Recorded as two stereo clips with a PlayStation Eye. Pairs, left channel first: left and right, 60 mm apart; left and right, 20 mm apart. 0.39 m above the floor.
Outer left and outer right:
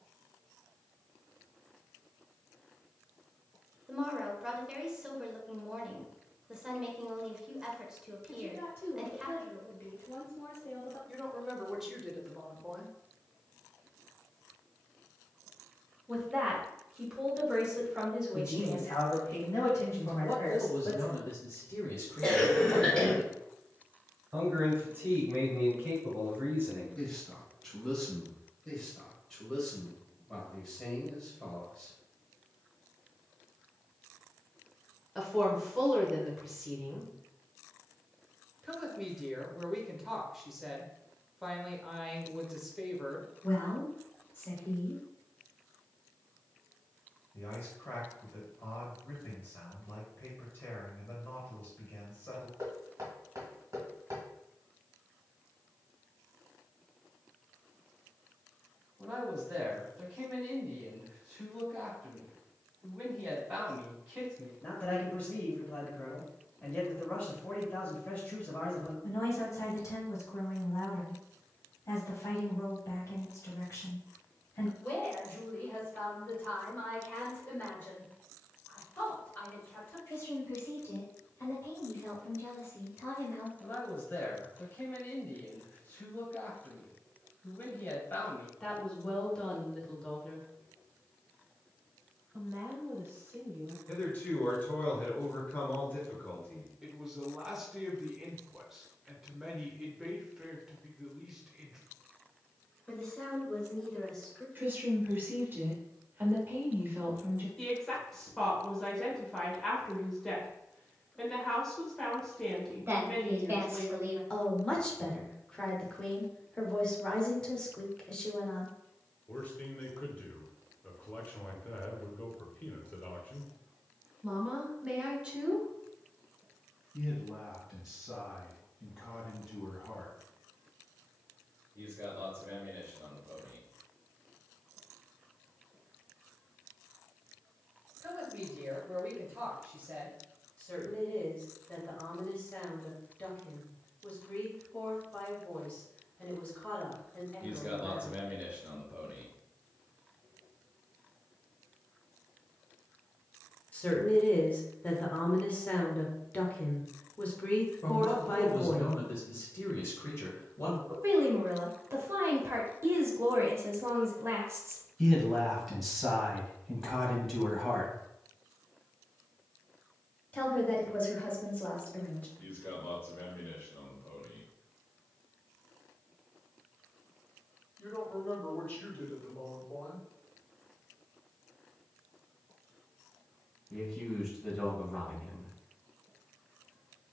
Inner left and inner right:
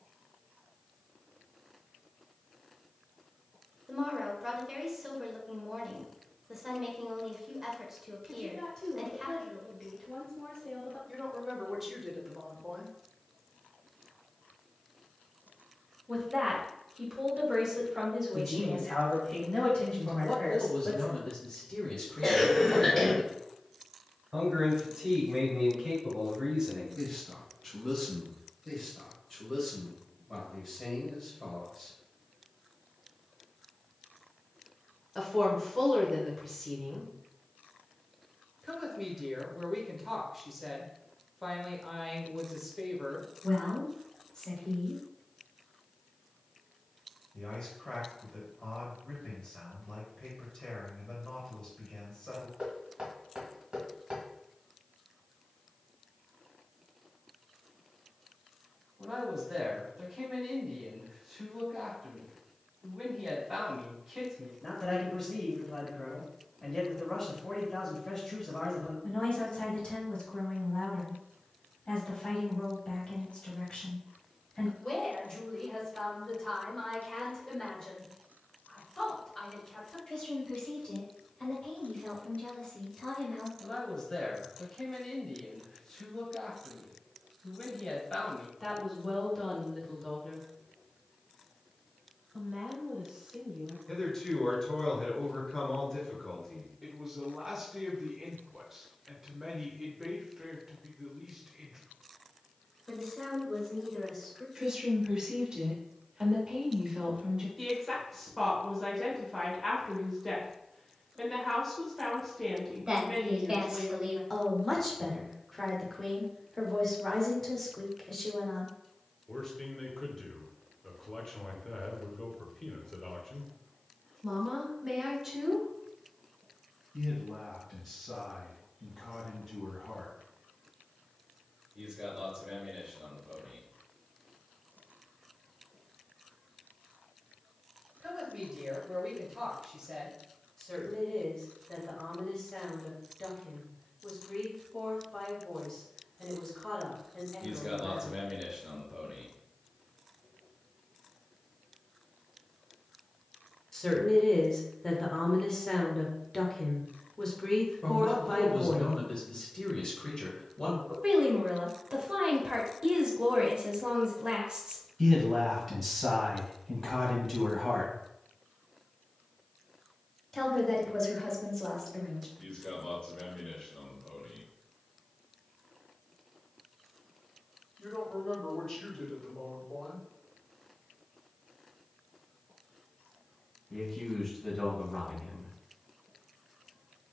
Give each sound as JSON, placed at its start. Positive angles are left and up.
{"t": 3.9, "sound": "a woman speaking", "side_deg": -10, "distance_m": 1.0}
{"t": 8.3, "sound": "a woman speaking", "side_deg": 40, "distance_m": 1.4}
{"t": 11.1, "sound": "a woman speaking", "side_deg": -5, "distance_m": 0.8}
{"t": 16.1, "sound": "a woman speaking", "side_deg": -15, "distance_m": 1.3}
{"t": 18.3, "sound": "a man speaking", "side_deg": 65, "distance_m": 2.0}
{"t": 20.1, "sound": "a man speaking", "side_deg": 45, "distance_m": 1.5}
{"t": 22.2, "sound": "a cough", "side_deg": 10, "distance_m": 0.8}
{"t": 24.3, "sound": "a man speaking", "side_deg": -40, "distance_m": 1.9}
{"t": 26.9, "sound": "a man speaking", "side_deg": 5, "distance_m": 2.0}
{"t": 28.6, "sound": "a man speaking", "side_deg": 10, "distance_m": 2.0}
{"t": 35.1, "sound": "a woman speaking", "side_deg": -5, "distance_m": 1.0}
{"t": 38.6, "sound": "a woman speaking", "side_deg": -5, "distance_m": 0.9}
{"t": 43.4, "sound": "a woman speaking", "side_deg": 35, "distance_m": 1.1}
{"t": 47.3, "sound": "a man speaking", "side_deg": 40, "distance_m": 2.0}
{"t": 52.6, "sound": "knocking", "side_deg": -60, "distance_m": 1.5}
{"t": 59.0, "sound": "a man speaking", "side_deg": -5, "distance_m": 1.6}
{"t": 64.6, "sound": "a man speaking", "side_deg": 25, "distance_m": 2.0}
{"t": 69.0, "sound": "a woman speaking", "side_deg": 60, "distance_m": 2.0}
{"t": 74.8, "sound": "a woman speaking", "side_deg": 35, "distance_m": 2.0}
{"t": 80.1, "sound": "a woman speaking", "side_deg": 45, "distance_m": 1.7}
{"t": 83.6, "sound": "a man speaking", "side_deg": 35, "distance_m": 1.7}
{"t": 88.6, "sound": "a woman speaking", "side_deg": 15, "distance_m": 1.2}
{"t": 92.3, "sound": "a woman speaking", "side_deg": -40, "distance_m": 1.5}
{"t": 93.9, "sound": "a man speaking", "side_deg": 25, "distance_m": 1.3}
{"t": 96.8, "sound": "a man speaking", "side_deg": -10, "distance_m": 0.9}
{"t": 102.9, "sound": "a woman speaking", "side_deg": 5, "distance_m": 1.7}
{"t": 104.5, "sound": "a woman speaking", "side_deg": -35, "distance_m": 1.0}
{"t": 107.6, "sound": "a woman speaking", "side_deg": 5, "distance_m": 1.2}
{"t": 112.9, "sound": "a woman speaking", "side_deg": -40, "distance_m": 1.7}
{"t": 114.3, "sound": "a woman speaking", "side_deg": 15, "distance_m": 1.0}
{"t": 119.3, "sound": "a man speaking", "side_deg": 25, "distance_m": 0.9}
{"t": 124.2, "sound": "a woman speaking", "side_deg": -20, "distance_m": 1.0}
{"t": 126.9, "sound": "a man speaking", "side_deg": 0, "distance_m": 2.0}
{"t": 131.8, "sound": "a man speaking", "side_deg": -45, "distance_m": 1.4}
{"t": 138.0, "sound": "a woman speaking", "side_deg": -30, "distance_m": 1.6}
{"t": 140.6, "sound": "a woman speaking", "side_deg": 25, "distance_m": 1.9}
{"t": 147.4, "sound": "a man speaking", "side_deg": -25, "distance_m": 1.0}
{"t": 153.7, "sound": "a woman speaking", "side_deg": 25, "distance_m": 0.8}
{"t": 157.8, "sound": "a man speaking", "side_deg": 45, "distance_m": 1.5}
{"t": 160.9, "sound": "a woman speaking", "side_deg": -50, "distance_m": 1.1}
{"t": 165.0, "sound": "a man speaking", "side_deg": 0, "distance_m": 1.9}
{"t": 170.3, "sound": "a woman speaking", "side_deg": 25, "distance_m": 1.1}
{"t": 172.4, "sound": "a man speaking", "side_deg": 40, "distance_m": 1.7}
{"t": 177.8, "sound": "a woman speaking", "side_deg": 25, "distance_m": 2.0}
{"t": 183.7, "sound": "a man speaking", "side_deg": 5, "distance_m": 1.9}